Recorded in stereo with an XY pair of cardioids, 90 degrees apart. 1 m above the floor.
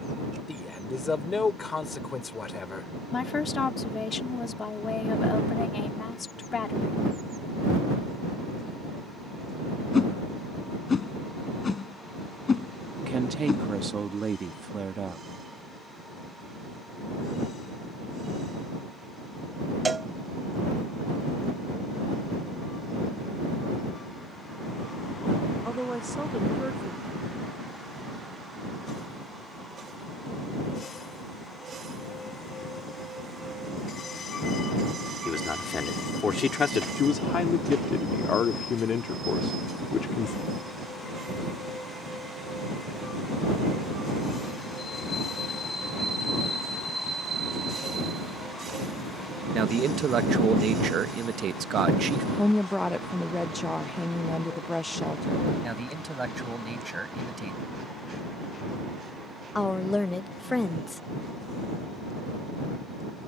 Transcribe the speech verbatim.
The end is of no consequence whatever. My first observation was by way of opening a masked battery. Cantankerous old lady flared up. Although I seldom heard from her. He was not offended, for she trusted her. She was highly gifted in the art of human intercourse, which can... Now the intellectual nature imitates God chiefly. Konya brought it from the red jar hanging under the brush shelter. Now the intellectual nature imitates our learned friends.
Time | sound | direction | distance
0.5 | a man speaking | 35° left | ?
3.1 | a woman speaking | 45° left | ?
9.9 | a whoosh | 40° left | ?
13.0 | a woman speaking | 45° right | ?
19.9 | a cowbell | 25° right | ?
25.6 | a woman speaking | 10° right | ?
35.2 | a man speaking | 50° left | ?
37.0 | a man speaking | 65° left | ?
49.5 | a man speaking | 65° right | ?
52.3 | a woman speaking | 15° left | ?
55.6 | a man speaking | 20° right | ?
59.5 | a woman speaking | 20° left | ?